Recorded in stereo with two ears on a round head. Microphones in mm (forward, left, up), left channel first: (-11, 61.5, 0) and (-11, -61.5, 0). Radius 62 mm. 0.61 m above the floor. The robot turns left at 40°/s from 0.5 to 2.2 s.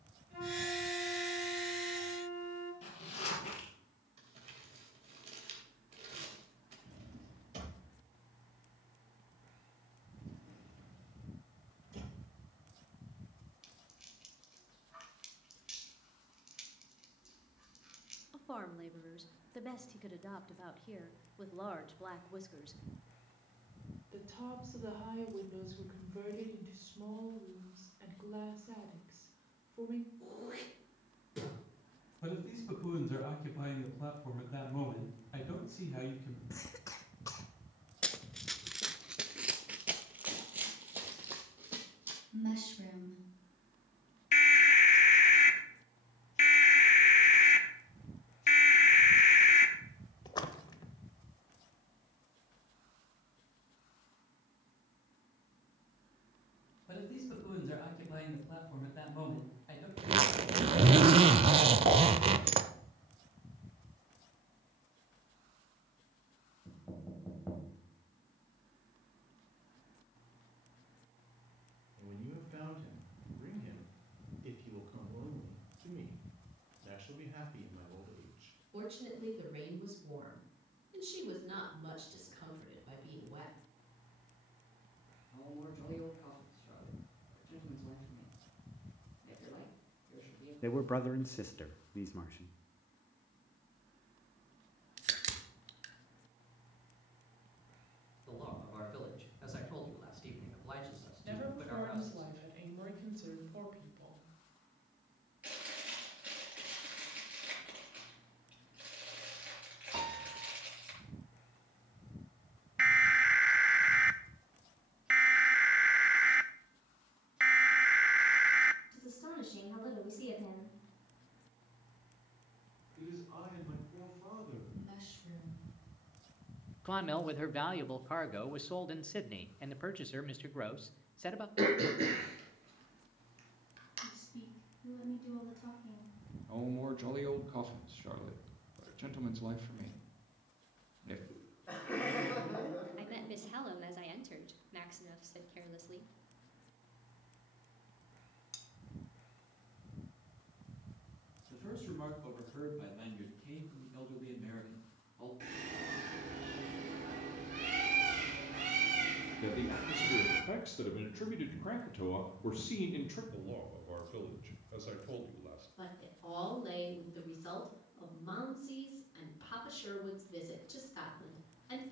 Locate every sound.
0.3 s a flute: 115° right, 7.5 m; by 2.7 s straight behind, 7.5 m
2.8 s a zipper: 50° left (ahead or behind), 3 m
4.2 s crumpling: 45° right (ahead or behind), 2.5 m
6.8 s a drawer: 55° right (ahead or behind), 5 m
13.6 s a rattle: 5° right (ahead or behind), 2.5 m
18.3 s a woman speaking: centre (ahead or behind), 1.0 m
24.1 s a woman speaking: 15° right (ahead or behind), 1.8 m
30.2 s throat clearing: centre (ahead or behind), 7 m
32.2 s a man speaking: 20° left (ahead or behind), 4.5 m
36.5 s a cough: 25° left (ahead or behind), 0.6 m
38.0 s running footsteps: 10° left (ahead or behind), 0.5 m; by 42.2 s 15° right (ahead or behind), 2.0 m
42.3 s a woman speaking: 75° right (ahead or behind), 4.5 m
44.3 s an alarm: 55° left (ahead or behind), 1.2 m
50.2 s a splash: 30° left (ahead or behind), 1.0 m
56.9 s a man speaking: 20° left (ahead or behind), 3.5 m
60.0 s a zipper: 45° right (ahead or behind), 0.6 m
61.9 s a pop: 75° right (ahead or behind), 3.5 m
66.7 s knocking: 10° left (ahead or behind), 3 m
72.0 s a man speaking: 55° right (ahead or behind), 1.6 m
78.7 s a woman speaking: 40° right (ahead or behind), 5 m
85.3 s a man speaking: 25° left (ahead or behind), 6 m
90.6 s a man speaking: 15° left (ahead or behind), 0.6 m
95.0 s a crack: 60° right (ahead or behind), 1.0 m
98.3 s a man speaking: centre (ahead or behind), 5 m
101.2 s a woman speaking: 75° right (ahead or behind), 3.5 m
105.4 s chewing: 10° right (ahead or behind), 4.5 m
109.9 s a piano: 35° right (ahead or behind), 1.3 m
112.8 s an alarm: 5° right (ahead or behind), 0.5 m
118.9 s a woman speaking: 35° left (ahead or behind), 6.5 m
123.0 s a man speaking: 30° right (ahead or behind), 5.5 m
124.7 s a woman speaking: 55° right (ahead or behind), 6 m
126.8 s a man speaking: 10° left (ahead or behind), 0.8 m
131.6 s throat clearing: 45° right (ahead or behind), 3 m
134.0 s a woman speaking: 30° left (ahead or behind), 5.5 m
136.5 s a man speaking: 35° right (ahead or behind), 1.4 m
141.3 s laughter: 15° left (ahead or behind), 1.4 m
143.0 s a woman speaking: 55° right (ahead or behind), 1.3 m
148.5 s cutlery clinking: 25° left (ahead or behind), 1.2 m
151.5 s a man speaking: 10° right (ahead or behind), 6.5 m
155.4 s a bird: 60° right (ahead or behind), 1.6 m
159.4 s a man speaking: 50° left (ahead or behind), 1.2 m
163.3 s a man speaking: 55° right (ahead or behind), 2 m
165.8 s a woman speaking: 25° left (ahead or behind), 6.5 m